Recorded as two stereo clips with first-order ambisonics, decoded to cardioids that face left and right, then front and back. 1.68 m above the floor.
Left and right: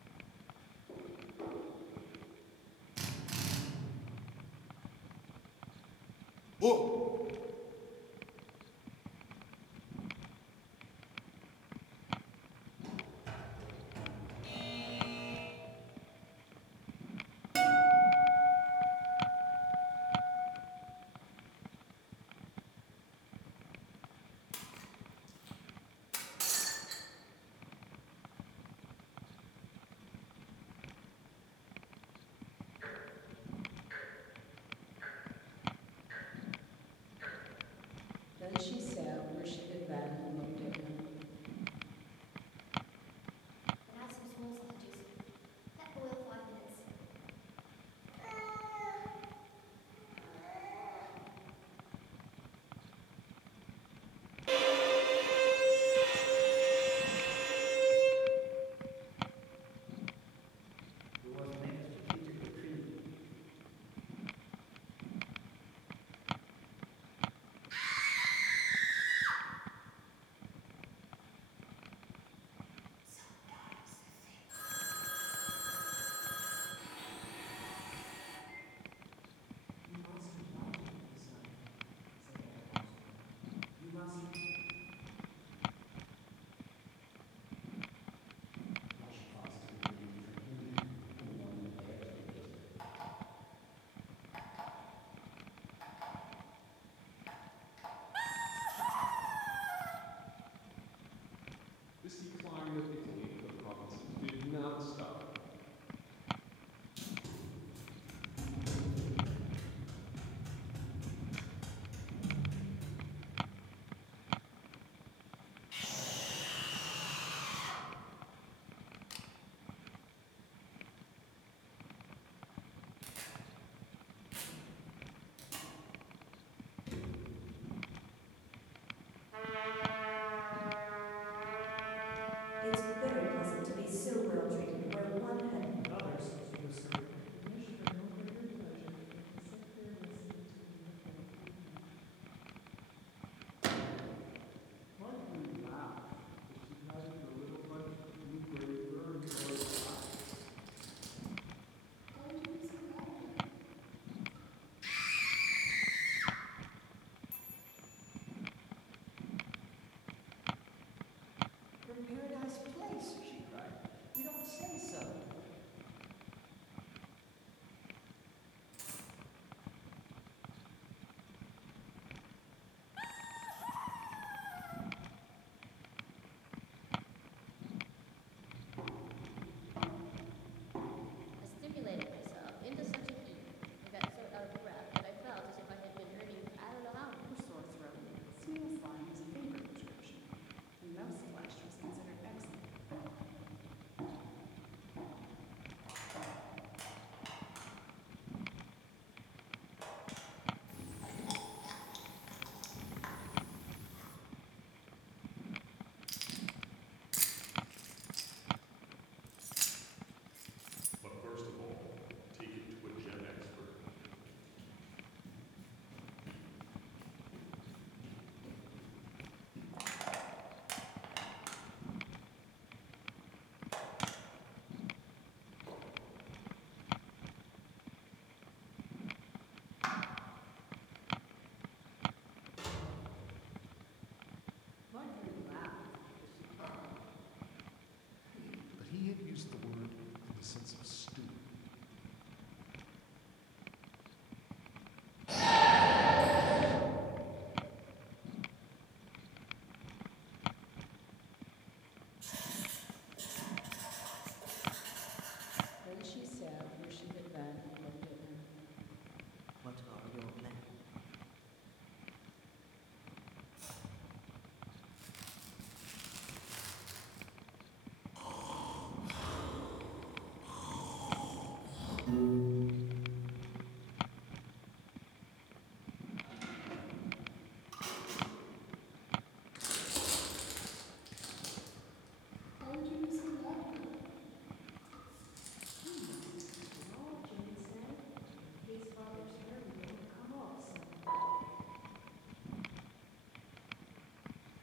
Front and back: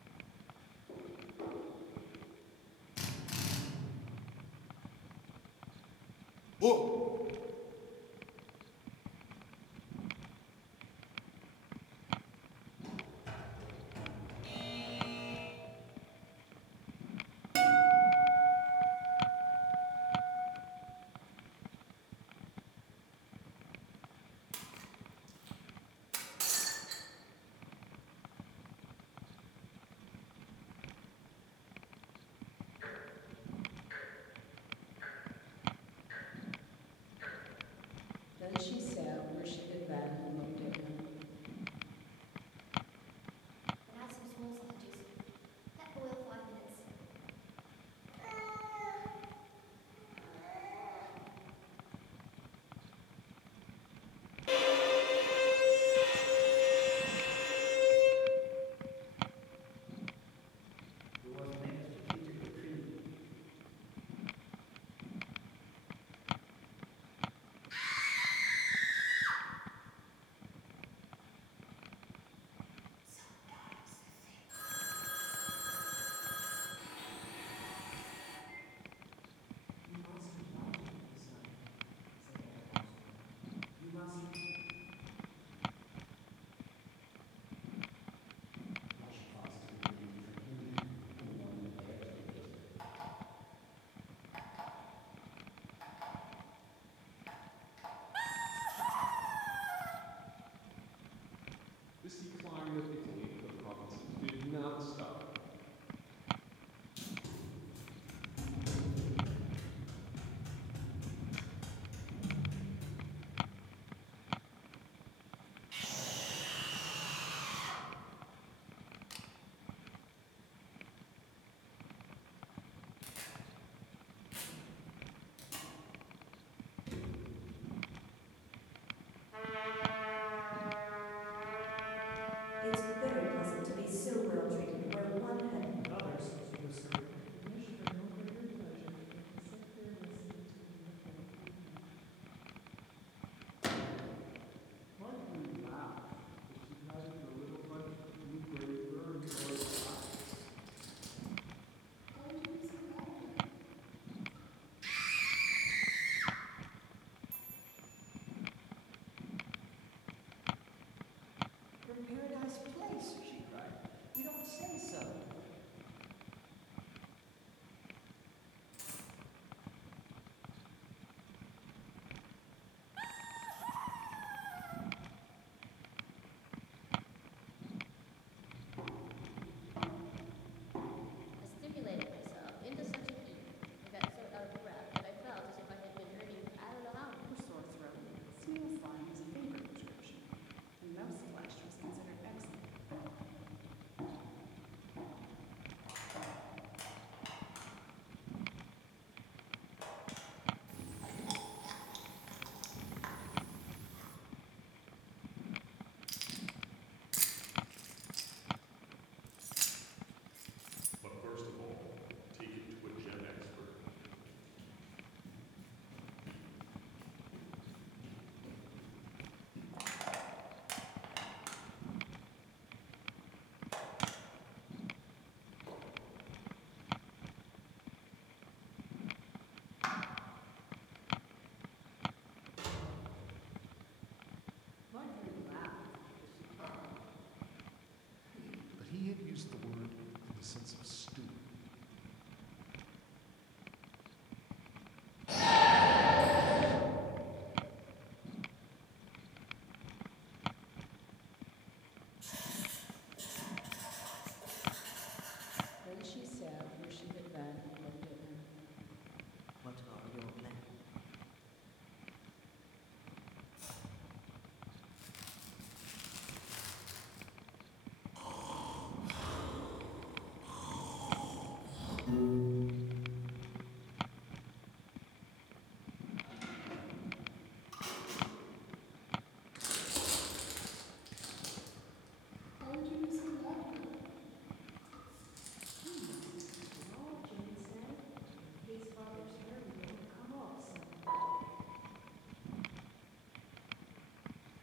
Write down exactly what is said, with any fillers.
Bu. Then she sat where she had been and looked at him. Can I have some small sausages? That boil five minutes. We must make a strategic retreat. This decline of Italy into the provinces did not stop. It's very pleasant to be so well treated where one had others to do so. Why do you laugh? She's having a little bunch of new braver and more relaxed. From Paradise Place, she cried. You don't say so. I stimulated myself into such a heat and got so out of breath that I felt as if I had been hurting I don't know how. For sore throat, snail slime was a favorite prescription, and mouse flesh was considered excellent. But first of all, take it to a gem expert. Why do you laugh? But he had used the word in the sense of stew. Then she sat where she had been and looked at him. What are your plans?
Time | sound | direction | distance
0.9 | dishes clattering | 40° left | 2.5 m
3.0 | a drill | 35° right | 0.9 m
6.6 | a shout | 30° left | 0.5 m
12.8 | running footsteps | 45° right | 2 m
14.4 | a buzzer | 90° left | 1.7 m
17.6 | a guitar | 165° right | 1.0 m
24.5 | a splash | 135° left | 1.0 m
26.4 | breaking glass | 145° right | 1.4 m
32.8 | ticking | 15° left | 2.5 m
38.4 | a woman speaking | 5° left | 1.1 m
43.9 | a woman speaking | 115° left | 1.3 m
48.1 | a cat meowing | 175° right | 1.1 m
54.5 | a violin | 45° right | 0.9 m
61.2 | a man speaking | 100° right | 1.3 m
67.7 | a scream | 65° right | 0.8 m
73.0 | whispering | 115° right | 2.5 m
74.5 | a phone ringing | 65° left | 1.9 m
76.8 | a blender | 25° left | 1.5 m
78.5 | a microwave | 25° left | 1.4 m
79.9 | a woman speaking | 20° left | 1.7 m
84.3 | a clink | 50° right | 2 m
89.0 | a man speaking | 50° left | 1.5 m
92.8 | an alarm clock | 50° left | 2 m
98.1 | laughter | 140° right | 0.5 m
102.0 | a man speaking | 105° left | 0.7 m
107.0 | tape being pulled | 5° left | 3 m
112.0 | a ringtone | 100° left | 2.5 m
115.7 | a scream | 125° left | 2 m
119.1 | a camera shutter | 70° left | 0.5 m
123.0 | tearing paper | 45° right | 1.3 m
126.9 | a thud | 105° left | 1.1 m
129.3 | a trumpet | 80° right | 1.3 m
132.6 | a woman speaking | 45° left | 2.5 m
135.8 | a man speaking | 55° left | 0.8 m
137.1 | a woman speaking | 105° left | 0.8 m
143.6 | a gunshot | 75° right | 0.6 m
145.0 | a man speaking | 80° left | 0.8 m
149.2 | crumpling | 80° right | 2 m
154.8 | a scream | 120° left | 1.5 m
157.3 | a chime | 110° left | 2 m
161.9 | a man speaking | 170° right | 1.0 m
164.1 | a chime | 95° right | 1.1 m
168.7 | a dropped coin | 35° right | 1.9 m
173.0 | laughter | 145° left | 0.5 m
178.5 | footsteps | 70° right | 1.9 m
181.4 | a woman speaking | 60° right | 0.7 m
187.3 | a woman speaking | 170° right | 1.0 m
191.5 | footsteps | 65° right | 2.5 m
195.8 | crushing | 5° right | 1.4 m
200.7 | chewing | 145° left | 0.8 m
206.1 | keys jangling | 150° right | 0.5 m
211.0 | a man speaking | 160° right | 1.2 m
214.2 | running footsteps | 155° right | 2.0 m
219.7 | crushing | 135° right | 0.8 m
225.7 | a splash | straight ahead | 2 m
229.8 | a clap | 45° left | 0.8 m
232.6 | a door slam | 170° left | 1.2 m
234.9 | a man speaking | 140° right | 1.1 m
236.6 | laughter | 75° left | 2.5 m
238.8 | a man speaking | 110° left | 0.6 m
245.3 | a shout | 20° left | 1.9 m
252.2 | writing | 100° right | 1.5 m
255.8 | a woman speaking | 70° left | 0.6 m
259.6 | a man speaking | 50° right | 0.6 m
263.6 | chopping | 5° right | 1.4 m
264.9 | a crack | 10° right | 0.6 m
268.1 | snoring | 100° left | 1.6 m
272.1 | a piano | 55° right | 2.5 m
276.2 | a drawer | 65° right | 0.7 m
277.7 | tape being pulled | 75° right | 2.5 m
279.6 | crumpling | 55° left | 1.2 m
285.8 | a woman speaking | 105° left | 0.8 m
291.1 | a piano | 75° left | 2 m